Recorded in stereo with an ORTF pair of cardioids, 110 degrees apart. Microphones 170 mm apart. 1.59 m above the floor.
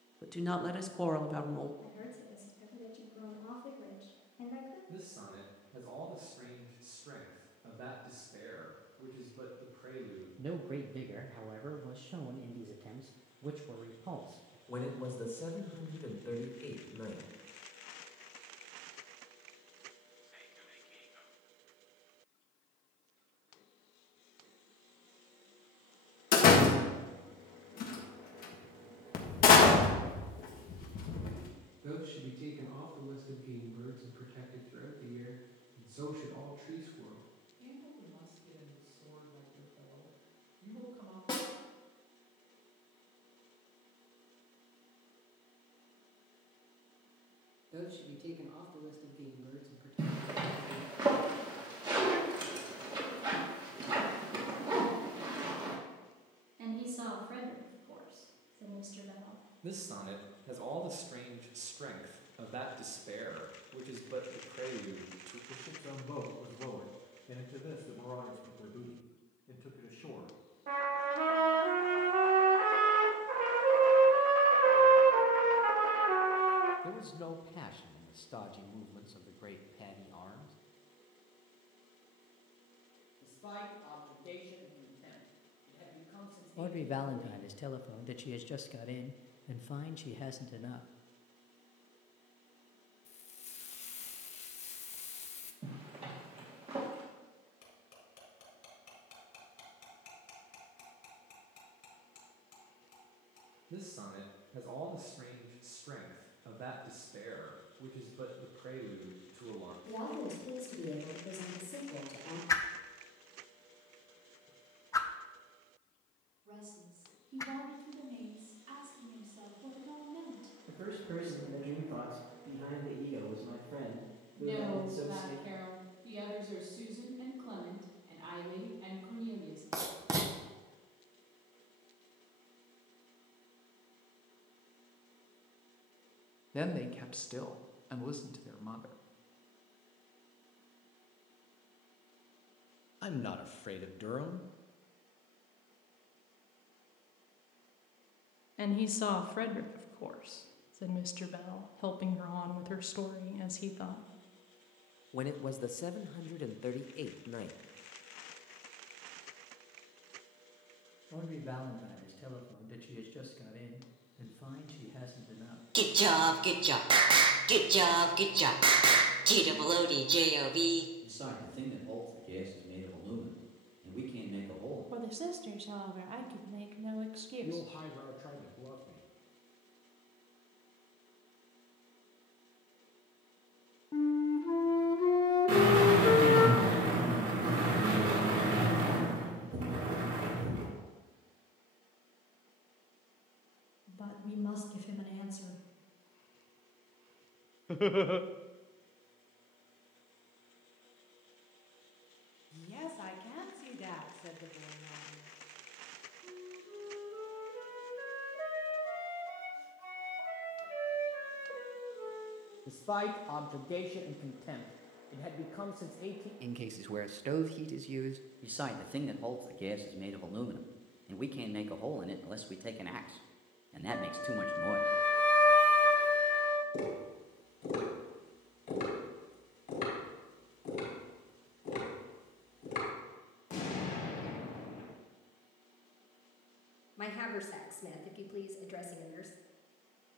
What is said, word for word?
But do not let us quarrel about Roll. I heard, Sister Pepper, that you've grown awfully rich, and I could... This sonnet has all the strange strength of that despair, which is but the prelude. No great vigor, however, was shown in these attempts, which were repulsed. When it was the seven hundred thirty-eighth night. Those should be taken off the list of game birds and protected throughout the year, and so should all tree squirrel. You know we must get a new sword like your fellow. You will come up. Those should be taken off the list of game birds and protected. And he saw Frederick, of course, said Mister Bell. This sonnet has all the strange strength of that despair, which is but the prelude to... The ship's own boat was lowered, and into this the marauders put their booty, and took it ashore. There was no passion in the stodgy movements of the great paddy arms. Despite obligation and contempt, it had become since... Audrey Valentine has telephoned that she has just got in, and finds she hasn't enough. This sonnet has all the strange strength of that despair, which is but the prelude to alarm. The author is pleased to be able to present a sequel to Act. Restless, he wandered through the maze, asking himself what it all meant. The first person in the dream thoughts behind the E O was my friend. No, laughed Carol. The others are Susan and Clement, and Eileen and Cornelius. Then they kept still and listened to their mother. I'm not afraid of Durham. And he saw Frederick, of course, said Mister Bell, helping her on with her story, as he thought. When it was the seven hundred thirty-eighth night. Audrey Valentine has telephoned that she has just got in, and finds she hasn't enough. Good job, good job, good job, good job. G O O D J O B. Sorry, the thing that holds the gas is made of aluminum, and we can't make a hole. For the sisters, however, I could make no excuse. The old highbrow tried to bluff me. But we must give him an answer. Yes, I can see that, said the boy nodding. Despite obligation and contempt, it had become since eighteen... In cases where stove heat is used, beside the thing that holds the gas is made of aluminum, and we can't make a hole in it unless we take an axe, and that makes too much noise. My haversack, Smith, if you please, addressing a nurse.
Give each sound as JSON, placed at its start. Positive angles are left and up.
{"t": 0.2, "sound": "a woman speaking", "azimuth_deg": 0, "distance_m": 1.1}
{"t": 1.8, "sound": "a woman speaking", "azimuth_deg": 65, "distance_m": 3.0}
{"t": 4.9, "sound": "a man speaking", "azimuth_deg": -65, "distance_m": 1.7}
{"t": 10.4, "sound": "a man speaking", "azimuth_deg": -30, "distance_m": 0.8}
{"t": 14.7, "sound": "a man speaking", "azimuth_deg": 15, "distance_m": 2.5}
{"t": 20.2, "sound": "whispering", "azimuth_deg": -5, "distance_m": 1.2}
{"t": 26.3, "sound": "a door slam", "azimuth_deg": 60, "distance_m": 1.6}
{"t": 31.8, "sound": "a man speaking", "azimuth_deg": -60, "distance_m": 4.5}
{"t": 37.6, "sound": "a woman speaking", "azimuth_deg": -35, "distance_m": 3.5}
{"t": 41.3, "sound": "a snare drum", "azimuth_deg": 30, "distance_m": 2.0}
{"t": 47.7, "sound": "a man speaking", "azimuth_deg": -35, "distance_m": 3.0}
{"t": 50.0, "sound": "a zipper", "azimuth_deg": -25, "distance_m": 2.5}
{"t": 56.6, "sound": "a woman speaking", "azimuth_deg": -60, "distance_m": 3.0}
{"t": 59.6, "sound": "a man speaking", "azimuth_deg": -45, "distance_m": 1.5}
{"t": 65.5, "sound": "a man speaking", "azimuth_deg": 30, "distance_m": 1.5}
{"t": 70.7, "sound": "a trumpet", "azimuth_deg": -50, "distance_m": 1.3}
{"t": 76.8, "sound": "a man speaking", "azimuth_deg": 30, "distance_m": 0.9}
{"t": 83.2, "sound": "a man speaking", "azimuth_deg": 65, "distance_m": 2.0}
{"t": 86.6, "sound": "a man speaking", "azimuth_deg": 45, "distance_m": 0.7}
{"t": 93.0, "sound": "frying", "azimuth_deg": 40, "distance_m": 0.9}
{"t": 95.6, "sound": "a zipper", "azimuth_deg": -35, "distance_m": 2.5}
{"t": 97.6, "sound": "cutlery clinking", "azimuth_deg": 60, "distance_m": 4.0}
{"t": 103.7, "sound": "a man speaking", "azimuth_deg": -65, "distance_m": 1.1}
{"t": 109.8, "sound": "a woman speaking", "azimuth_deg": 45, "distance_m": 3.0}
{"t": 112.5, "sound": "a whoosh", "azimuth_deg": 20, "distance_m": 0.8}
{"t": 116.5, "sound": "a woman speaking", "azimuth_deg": -55, "distance_m": 4.0}
{"t": 120.7, "sound": "a man speaking", "azimuth_deg": -65, "distance_m": 2.5}
{"t": 124.4, "sound": "a woman speaking", "azimuth_deg": -40, "distance_m": 3.0}
{"t": 129.7, "sound": "writing", "azimuth_deg": -20, "distance_m": 1.2}
{"t": 136.5, "sound": "a woman speaking", "azimuth_deg": 5, "distance_m": 0.9}
{"t": 143.0, "sound": "a man speaking", "azimuth_deg": 40, "distance_m": 0.7}
{"t": 148.6, "sound": "a woman speaking", "azimuth_deg": 60, "distance_m": 0.8}
{"t": 155.1, "sound": "a man speaking", "azimuth_deg": 55, "distance_m": 0.6}
{"t": 161.1, "sound": "a man speaking", "azimuth_deg": 10, "distance_m": 1.6}
{"t": 165.8, "sound": "singing", "azimuth_deg": -30, "distance_m": 0.7}
{"t": 171.0, "sound": "a man speaking", "azimuth_deg": -40, "distance_m": 3.0}
{"t": 174.9, "sound": "a woman speaking", "azimuth_deg": -40, "distance_m": 1.2}
{"t": 177.4, "sound": "a man speaking", "azimuth_deg": 20, "distance_m": 1.1}
{"t": 183.9, "sound": "a flute", "azimuth_deg": 25, "distance_m": 0.9}
{"t": 185.5, "sound": "a drill", "azimuth_deg": -55, "distance_m": 3.5}
{"t": 193.9, "sound": "a woman speaking", "azimuth_deg": 40, "distance_m": 1.8}
{"t": 197.7, "sound": "laughter", "azimuth_deg": 5, "distance_m": 0.6}
{"t": 202.5, "sound": "a woman speaking", "azimuth_deg": 45, "distance_m": 1.3}
{"t": 206.2, "sound": "a flute", "azimuth_deg": -20, "distance_m": 2.5}
{"t": 212.7, "sound": "a man speaking", "azimuth_deg": 20, "distance_m": 0.7}
{"t": 216.4, "sound": "a man speaking", "azimuth_deg": -45, "distance_m": 0.7}
{"t": 218.4, "sound": "a man speaking", "azimuth_deg": -10, "distance_m": 0.9}
{"t": 223.9, "sound": "a flute", "azimuth_deg": 10, "distance_m": 0.8}
{"t": 226.7, "sound": "tapping", "azimuth_deg": 60, "distance_m": 4.0}
{"t": 233.5, "sound": "an explosion", "azimuth_deg": 45, "distance_m": 1.9}
{"t": 237.0, "sound": "a woman speaking", "azimuth_deg": 45, "distance_m": 1.7}